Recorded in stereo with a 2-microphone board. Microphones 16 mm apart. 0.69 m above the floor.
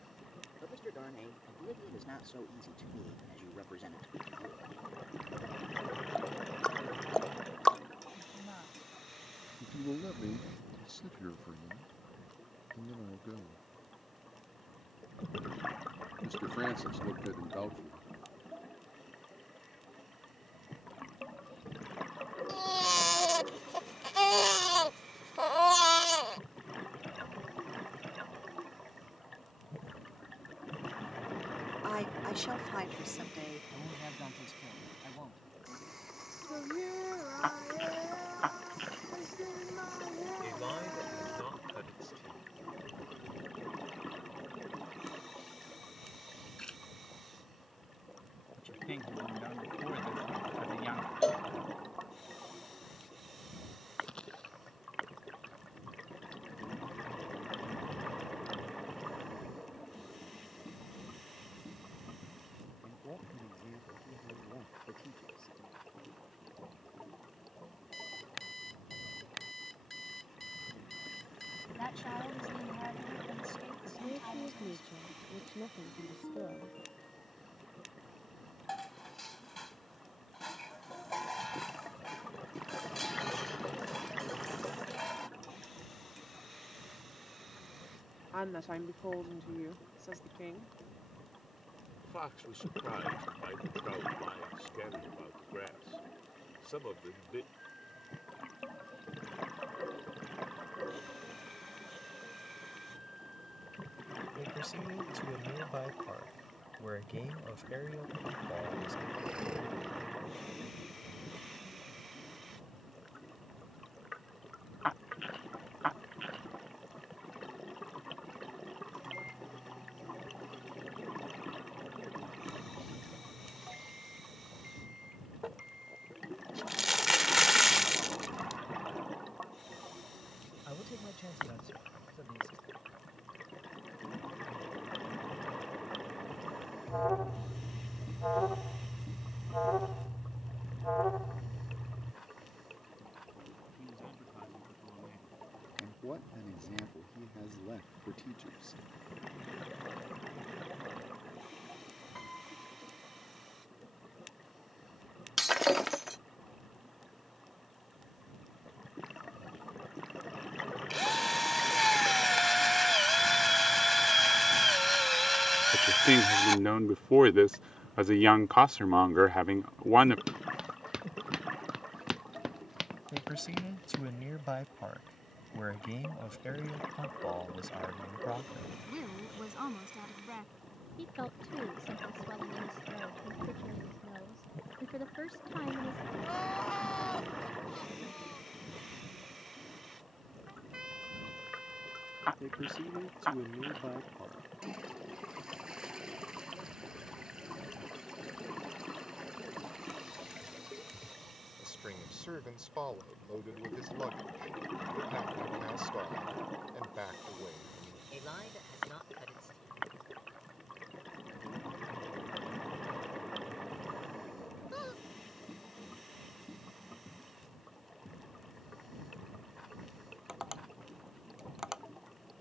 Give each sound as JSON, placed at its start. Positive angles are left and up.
{"t": 0.6, "sound": "a man speaking", "side_deg": 55}
{"t": 6.2, "sound": "ticking", "side_deg": 65}
{"t": 8.2, "sound": "a woman speaking", "side_deg": -15}
{"t": 9.6, "sound": "a man speaking", "side_deg": 25}
{"t": 16.2, "sound": "a man speaking", "side_deg": 5}
{"t": 22.5, "sound": "a baby crying", "side_deg": 0}
{"t": 31.8, "sound": "a woman speaking", "side_deg": -30}
{"t": 33.7, "sound": "a man speaking", "side_deg": -5}
{"t": 35.6, "sound": "singing", "side_deg": -30}
{"t": 40.4, "sound": "a man speaking", "side_deg": 15}
{"t": 46.6, "sound": "a splash", "side_deg": 45}
{"t": 48.6, "sound": "a man speaking", "side_deg": 55}
{"t": 51.2, "sound": "a cowbell", "side_deg": 40}
{"t": 54.0, "sound": "chewing", "side_deg": 80}
{"t": 62.8, "sound": "a man speaking", "side_deg": 65}
{"t": 67.9, "sound": "an alarm clock", "side_deg": 0}
{"t": 71.8, "sound": "a woman speaking", "side_deg": 40}
{"t": 73.8, "sound": "a woman speaking", "side_deg": 55}
{"t": 75.8, "sound": "a ringtone", "side_deg": 65}
{"t": 78.7, "sound": "dishes clattering", "side_deg": 10}
{"t": 88.3, "sound": "a woman speaking", "side_deg": -20}
{"t": 92.0, "sound": "a man speaking", "side_deg": 50}
{"t": 97.6, "sound": "a flute", "side_deg": -40}
{"t": 104.4, "sound": "a man speaking", "side_deg": -5}
{"t": 109.1, "sound": "breathing", "side_deg": -80}
{"t": 118.9, "sound": "a microwave", "side_deg": -55}
{"t": 125.4, "sound": "crumpling", "side_deg": -15}
{"t": 130.7, "sound": "a man speaking", "side_deg": 70}
{"t": 136.9, "sound": "an alarm", "side_deg": -5}
{"t": 143.8, "sound": "a man speaking", "side_deg": 30}
{"t": 145.8, "sound": "a man speaking", "side_deg": 40}
{"t": 152.2, "sound": "a piano", "side_deg": 5}
{"t": 155.4, "sound": "breaking glass", "side_deg": -20}
{"t": 160.9, "sound": "a drill", "side_deg": 5}
{"t": 165.7, "sound": "a man speaking", "side_deg": -55}
{"t": 170.3, "sound": "running footsteps", "side_deg": -65}
{"t": 173.1, "sound": "a man speaking", "side_deg": 15}
{"t": 178.9, "sound": "a woman speaking", "side_deg": -85}
{"t": 181.0, "sound": "a woman speaking", "side_deg": 20}
{"t": 186.2, "sound": "crying", "side_deg": 75}
{"t": 190.5, "sound": "a trumpet", "side_deg": -60}
{"t": 192.4, "sound": "a man speaking", "side_deg": -55}
{"t": 194.6, "sound": "a toilet flushing", "side_deg": -65}
{"t": 201.6, "sound": "a man speaking", "side_deg": -55}
{"t": 208.1, "sound": "a man speaking", "side_deg": 40}
{"t": 214.7, "sound": "a squeak", "side_deg": 30}
{"t": 220.3, "sound": "tapping", "side_deg": -50}